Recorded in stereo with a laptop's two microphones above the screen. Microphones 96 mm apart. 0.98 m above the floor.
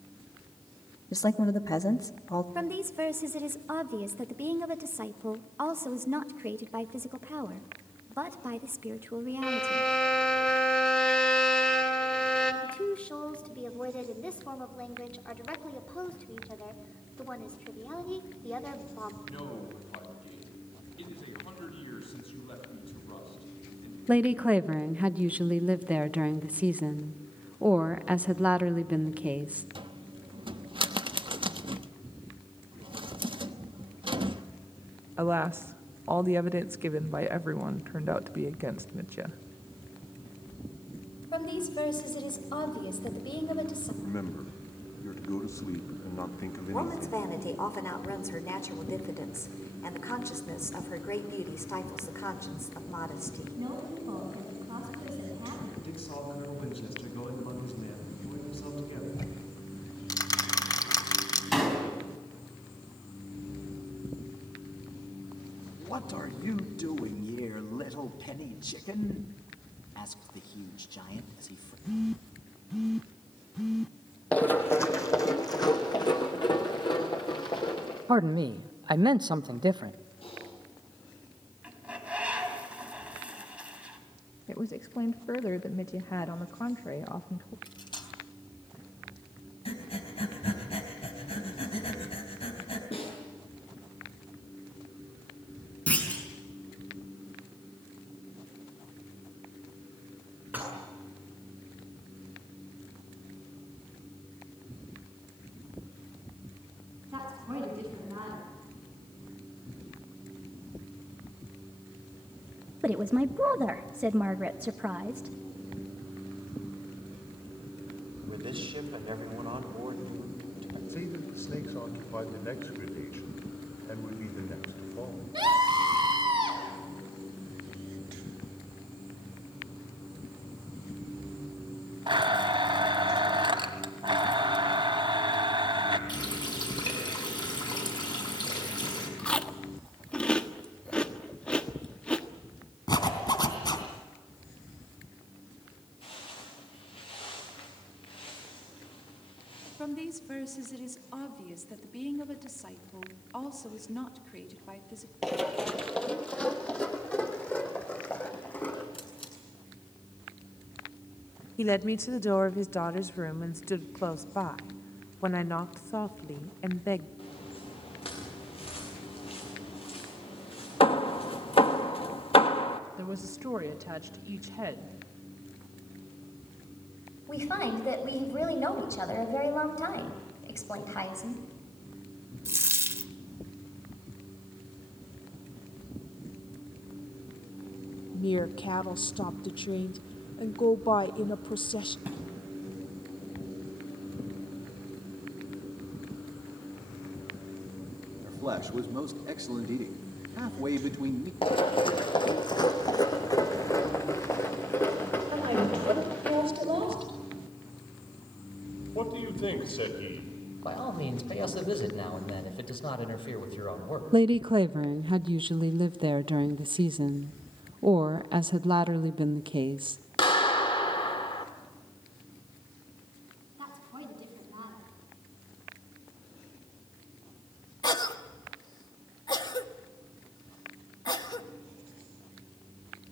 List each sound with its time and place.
1.1 s a woman speaking: 35° left (ahead or behind), 1.4 m
2.5 s a woman speaking: 25° right (ahead or behind), 1.2 m
9.4 s a violin: 10° left (ahead or behind), 3 m
12.6 s a woman speaking: 10° left (ahead or behind), 3 m
19.2 s a man speaking: 85° left, 6 m
24.1 s a woman speaking: 15° right (ahead or behind), 0.8 m
29.8 s a cupboard door: 65° right (ahead or behind), 1.2 m
35.2 s a woman speaking: 25° right (ahead or behind), 0.6 m
41.3 s a woman speaking: 55° left (ahead or behind), 4 m
44.0 s a man speaking: 30° left (ahead or behind), 1.3 m
46.7 s a woman speaking: 30° left (ahead or behind), 3.5 m
53.6 s a woman speaking: 45° right (ahead or behind), 8.5 m
55.8 s a man speaking: 85° left, 8 m
59.1 s ticking: 45° left (ahead or behind), 2 m
61.5 s a door slam: centre (ahead or behind), 6 m
65.8 s a man speaking: 50° left (ahead or behind), 1.9 m
71.8 s a phone buzzing: centre (ahead or behind), 0.7 m
74.3 s running footsteps: 15° left (ahead or behind), 1.6 m; by 78.0 s 60° left (ahead or behind), 5.5 m
78.1 s a man speaking: 50° right (ahead or behind), 0.6 m
80.2 s typing on a keyboard: 80° left, 8.5 m
81.6 s a bird: 15° right (ahead or behind), 4 m
84.5 s a woman speaking: 35° left (ahead or behind), 0.9 m
87.7 s cutlery clinking: 55° left (ahead or behind), 3.5 m
89.7 s breathing: 90° left, 4 m
92.9 s a snare drum: 85° left, 9.5 m
95.9 s a clunk: 15° left (ahead or behind), 5.5 m
100.5 s dishes clattering: 20° right (ahead or behind), 8 m
107.1 s a woman speaking: 25° right (ahead or behind), 8.5 m
112.8 s a woman speaking: 15° right (ahead or behind), 0.7 m
118.3 s a man speaking: 60° right (ahead or behind), 5 m
120.9 s a man speaking: 25° left (ahead or behind), 4 m
125.3 s a scream: 50° right (ahead or behind), 9 m
132.1 s a blender: 60° right (ahead or behind), 2.0 m
136.1 s a running tap: 50° left (ahead or behind), 6 m
139.2 s chewing: 10° left (ahead or behind), 1.5 m
142.9 s a zipper: 45° left (ahead or behind), 3.5 m
146.0 s footsteps: 75° left (ahead or behind), 7 m; by 149.7 s 70° left (ahead or behind), 9.5 m
149.8 s a woman speaking: centre (ahead or behind), 1.8 m
155.2 s running footsteps: centre (ahead or behind), 1.6 m; by 158.8 s 20° left (ahead or behind), 4 m
158.9 s a camera shutter: 65° left (ahead or behind), 5.5 m
161.6 s a woman speaking: 30° left (ahead or behind), 0.7 m
167.2 s footsteps: 75° left (ahead or behind), 10 m; by 171.8 s 80° left, 10 m
170.8 s hammering: 75° left (ahead or behind), 1.1 m
173.0 s a woman speaking: 30° right (ahead or behind), 1.1 m
177.3 s a woman speaking: 30° left (ahead or behind), 5.5 m
182.4 s a dropped coin: 25° right (ahead or behind), 0.8 m
188.1 s a woman speaking: 60° left (ahead or behind), 0.7 m
192.1 s a snare drum: 20° right (ahead or behind), 7.5 m
198.2 s a man speaking: 40° right (ahead or behind), 1.8 m
201.4 s running footsteps: 70° left (ahead or behind), 2.5 m; by 206.3 s 15° left (ahead or behind), 7.5 m
205.3 s a woman speaking: 70° right (ahead or behind), 4.5 m
208.9 s a man speaking: 70° left (ahead or behind), 5 m
210.7 s a man speaking: 70° left (ahead or behind), 3.5 m
214.1 s a woman speaking: 60° right (ahead or behind), 0.6 m
220.2 s a clap: 65° left (ahead or behind), 1.8 m
223.6 s a woman speaking: 55° right (ahead or behind), 8 m
227.8 s a cough: 50° left (ahead or behind), 2 m